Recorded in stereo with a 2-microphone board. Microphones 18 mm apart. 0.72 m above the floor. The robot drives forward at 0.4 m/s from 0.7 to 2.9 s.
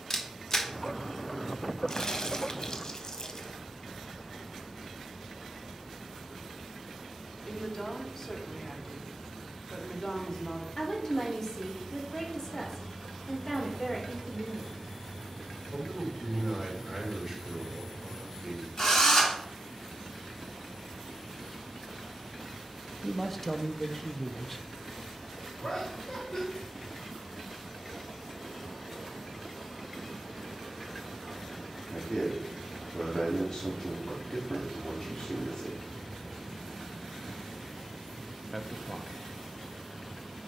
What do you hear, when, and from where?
0.1 s a camera shutter: 25° left (ahead or behind), 1.0 m
1.9 s a crack: 45° left (ahead or behind), 0.7 m
7.5 s a woman speaking: 25° left (ahead or behind), 1.4 m
10.8 s a woman speaking: 25° left (ahead or behind), 2.5 m
15.7 s a man speaking: centre (ahead or behind), 2.5 m
18.8 s a drill: 35° left (ahead or behind), 3 m
23.0 s a man speaking: 5° left (ahead or behind), 0.6 m
25.6 s laughter: 55° left (ahead or behind), 1.8 m
31.9 s a man speaking: 35° left (ahead or behind), 1.6 m
38.5 s a man speaking: centre (ahead or behind), 0.7 m